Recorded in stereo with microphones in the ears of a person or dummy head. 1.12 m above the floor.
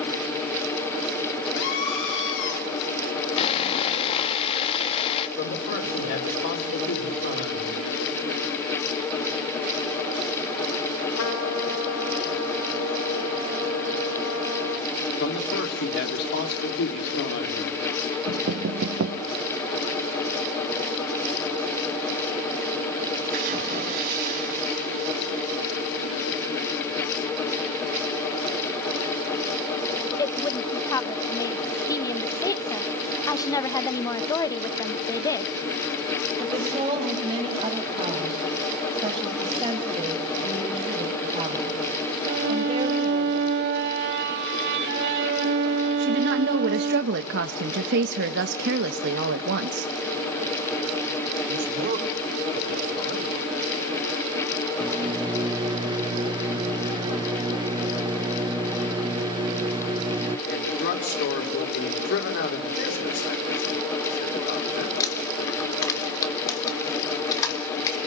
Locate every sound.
1.5 s a scream: 65° left (ahead or behind), 7.5 m
3.4 s sawing: 30° left (ahead or behind), 1.1 m
5.4 s a man speaking: 65° left (ahead or behind), 4 m
11.2 s a trumpet: 80° left, 2.5 m
15.2 s a man speaking: 60° left (ahead or behind), 3 m
18.3 s knocking: 60° right (ahead or behind), 0.7 m
23.3 s a splash: 50° right (ahead or behind), 6 m
30.2 s a woman speaking: 20° left (ahead or behind), 0.8 m
36.4 s a woman speaking: 30° right (ahead or behind), 6.5 m
42.3 s a violin: 55° right (ahead or behind), 1.2 m
46.0 s a woman speaking: 60° right (ahead or behind), 1.1 m
51.5 s a man speaking: 50° right (ahead or behind), 3.5 m
54.8 s a microwave: 20° right (ahead or behind), 0.7 m
60.5 s a man speaking: 60° left (ahead or behind), 3 m
65.0 s crumpling: 20° left (ahead or behind), 3.5 m